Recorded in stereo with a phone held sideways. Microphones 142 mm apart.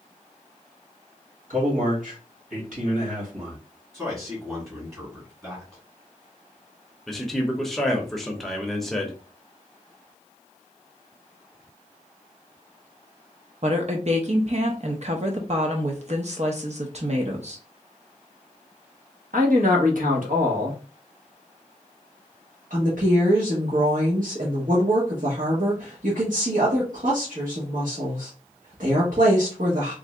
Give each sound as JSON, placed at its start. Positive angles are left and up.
{"t": 1.5, "sound": "a man speaking", "side_deg": -70, "distance_m": 1.7}
{"t": 3.9, "sound": "a man speaking", "side_deg": -20, "distance_m": 2.0}
{"t": 7.1, "sound": "a man speaking", "side_deg": 0, "distance_m": 0.9}
{"t": 13.6, "sound": "a woman speaking", "side_deg": -50, "distance_m": 0.6}
{"t": 19.3, "sound": "a man speaking", "side_deg": -75, "distance_m": 1.2}
{"t": 22.7, "sound": "a woman speaking", "side_deg": -65, "distance_m": 1.2}